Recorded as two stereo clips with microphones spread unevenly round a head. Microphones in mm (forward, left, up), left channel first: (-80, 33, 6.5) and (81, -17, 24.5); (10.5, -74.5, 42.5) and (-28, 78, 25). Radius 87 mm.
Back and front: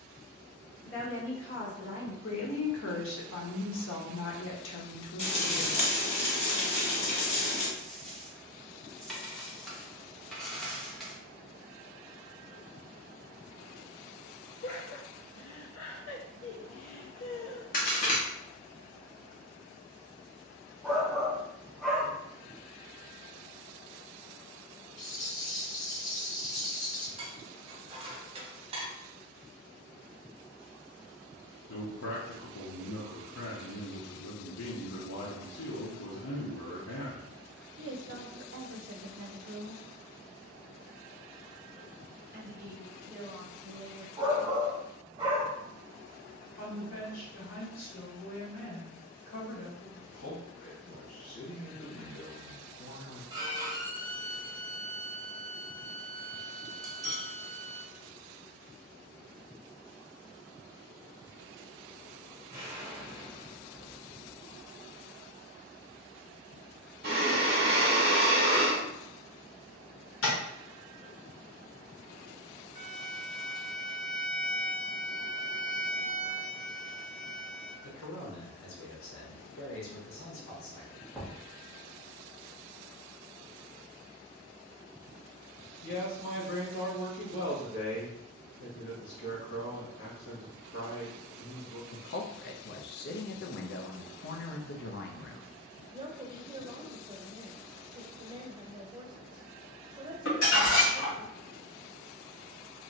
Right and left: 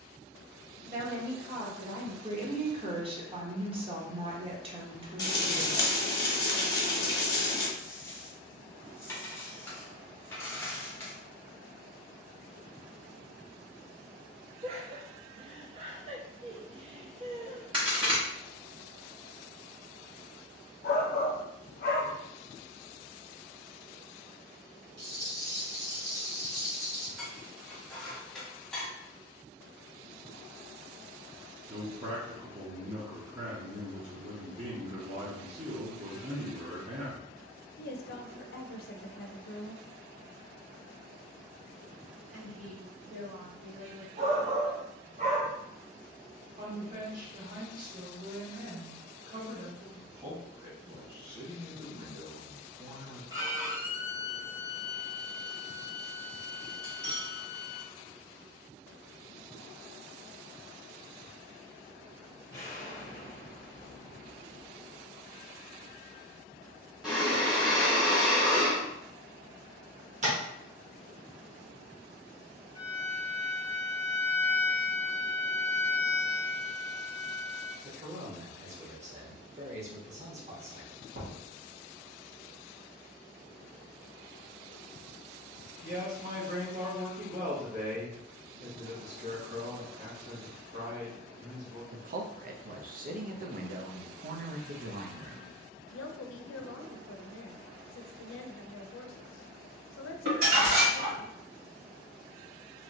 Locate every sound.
0.8 s a woman speaking: 140° left, 2.0 m
2.2 s a woman speaking: 160° left, 1.0 m
5.2 s frying: 145° right, 1.0 m
7.8 s a dropped coin: 95° right, 0.7 m
14.6 s laughter: 160° left, 0.6 m
17.7 s a crack: 155° left, 1.0 m
20.8 s a shout: 110° right, 0.8 m
25.0 s a rattle: 120° left, 1.2 m
27.2 s dishes clattering: 5° left, 0.5 m
31.7 s a man speaking: 165° left, 0.8 m
37.8 s a woman speaking: 45° right, 0.5 m
42.3 s a woman speaking: 55° left, 1.0 m
44.2 s a shout: 50° left, 0.9 m
46.6 s a woman speaking: 145° left, 1.4 m
50.0 s a man speaking: 170° left, 1.2 m
53.3 s a violin: 35° left, 0.8 m
56.8 s cutlery clinking: 15° right, 0.5 m
62.5 s an explosion: 60° right, 0.9 m
67.0 s breathing: 15° left, 1.2 m
70.2 s tapping: 150° left, 1.2 m
72.8 s a violin: 30° right, 1.3 m
77.8 s a man speaking: 155° left, 1.1 m
81.1 s knocking: 75° left, 1.2 m
85.8 s a man speaking: 140° left, 1.6 m
91.9 s a man speaking: 140° left, 0.6 m
95.9 s a woman speaking: 85° right, 0.5 m
100.2 s crumpling: 140° left, 1.8 m